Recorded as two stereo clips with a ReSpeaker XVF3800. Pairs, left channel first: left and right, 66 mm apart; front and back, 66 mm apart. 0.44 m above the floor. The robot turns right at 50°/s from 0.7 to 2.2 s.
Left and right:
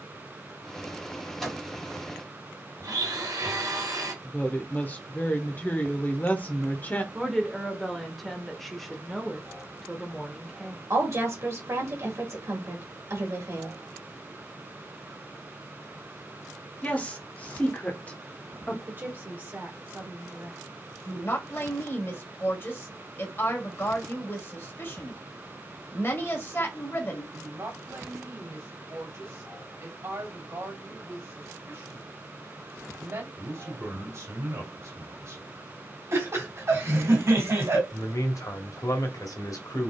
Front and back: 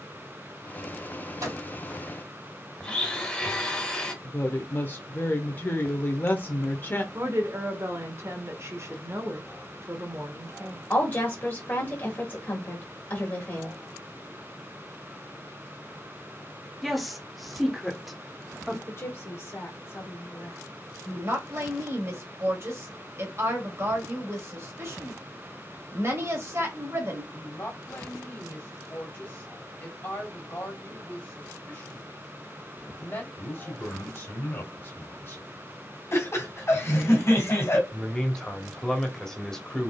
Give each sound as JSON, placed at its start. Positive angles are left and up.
{"t": 1.4, "sound": "a microwave", "azimuth_deg": 180, "distance_m": 1.9}
{"t": 2.8, "sound": "a blender", "azimuth_deg": -75, "distance_m": 1.3}
{"t": 4.2, "sound": "a woman speaking", "azimuth_deg": 40, "distance_m": 1.0}
{"t": 7.1, "sound": "a woman speaking", "azimuth_deg": 175, "distance_m": 1.2}
{"t": 10.9, "sound": "a woman speaking", "azimuth_deg": -60, "distance_m": 2.0}
{"t": 16.8, "sound": "a woman speaking", "azimuth_deg": 90, "distance_m": 1.2}
{"t": 18.9, "sound": "a woman speaking", "azimuth_deg": -40, "distance_m": 2.0}
{"t": 21.1, "sound": "a woman speaking", "azimuth_deg": 140, "distance_m": 1.6}
{"t": 27.3, "sound": "a woman speaking", "azimuth_deg": -50, "distance_m": 2.5}
{"t": 33.4, "sound": "a man speaking", "azimuth_deg": -55, "distance_m": 2.5}
{"t": 36.1, "sound": "laughter", "azimuth_deg": -45, "distance_m": 2.5}
{"t": 37.9, "sound": "a man speaking", "azimuth_deg": 80, "distance_m": 1.4}